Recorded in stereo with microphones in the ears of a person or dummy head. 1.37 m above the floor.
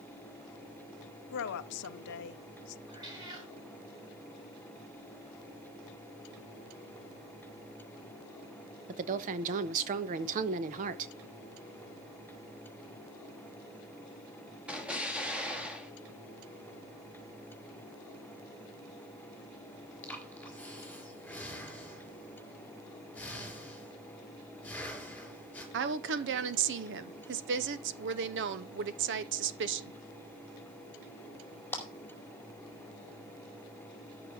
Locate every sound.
1.3 s a woman speaking: 60° left (ahead or behind), 0.7 m
2.9 s a cat meowing: 25° right (ahead or behind), 4.5 m
8.9 s a woman speaking: 45° right (ahead or behind), 0.9 m
14.7 s an explosion: 5° right (ahead or behind), 1.7 m
20.0 s breathing: 5° left (ahead or behind), 4 m
25.7 s a woman speaking: 55° right (ahead or behind), 1.0 m
31.7 s a clap: 15° left (ahead or behind), 4 m